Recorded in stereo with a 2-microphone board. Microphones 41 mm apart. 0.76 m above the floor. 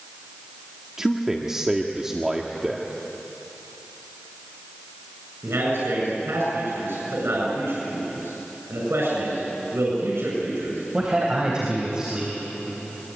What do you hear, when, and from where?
1.0 s a man speaking: 10° right (ahead or behind), 1.3 m
5.4 s a man speaking: 85° right, 7.5 m
10.9 s a man speaking: 20° right (ahead or behind), 4.5 m